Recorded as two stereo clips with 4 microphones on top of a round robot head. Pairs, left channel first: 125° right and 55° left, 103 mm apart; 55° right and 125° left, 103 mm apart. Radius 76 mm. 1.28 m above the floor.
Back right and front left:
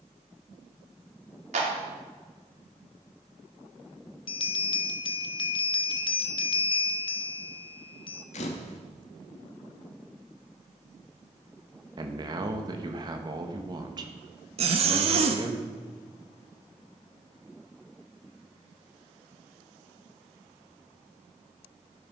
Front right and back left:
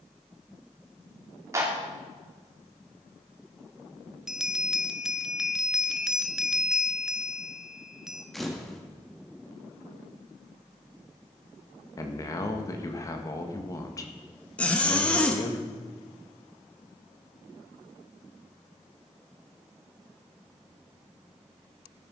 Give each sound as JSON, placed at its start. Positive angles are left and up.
{"t": 1.5, "sound": "a clap", "azimuth_deg": 60, "distance_m": 3.0}
{"t": 4.3, "sound": "a bell", "azimuth_deg": -150, "distance_m": 1.0}
{"t": 8.3, "sound": "a camera shutter", "azimuth_deg": -145, "distance_m": 1.4}
{"t": 12.0, "sound": "a man speaking", "azimuth_deg": 5, "distance_m": 1.8}
{"t": 14.6, "sound": "a zipper", "azimuth_deg": 25, "distance_m": 1.1}